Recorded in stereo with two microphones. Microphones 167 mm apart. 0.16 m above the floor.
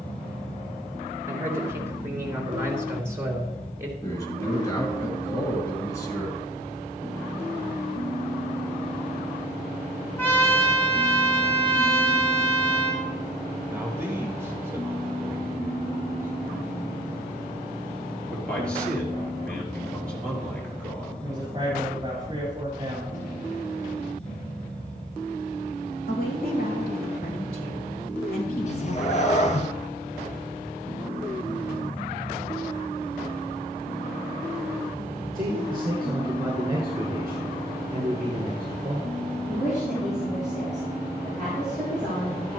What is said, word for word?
I heard to keep cleaning out the limestone soil. It There's no doubt that coal is your Now these, said Uncle Billy, but by sin man becomes unlike God. There's a fire with about three or four families. Away they ran away from each other, and peace followed. Take the snakes on to find the next vacation, and it will be the next fall. We wish that Easter was six, but Atlas took his arm and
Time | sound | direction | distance
1.3 | a man speaking | 15° right (ahead or behind) | 2 m
4.0 | a man speaking | 20° left (ahead or behind) | 1.6 m
10.2 | a trumpet | 15° left (ahead or behind) | 1.7 m
13.7 | a man speaking | 15° right (ahead or behind) | 4.5 m
18.3 | a man speaking | 5° left (ahead or behind) | 3.5 m
21.2 | a man speaking | 25° right (ahead or behind) | 5 m
26.1 | a woman speaking | 65° left (ahead or behind) | 3.5 m
28.7 | a cat meowing | 45° left (ahead or behind) | 0.8 m
35.4 | a man speaking | 25° right (ahead or behind) | 2.5 m
39.5 | a woman speaking | 20° left (ahead or behind) | 6 m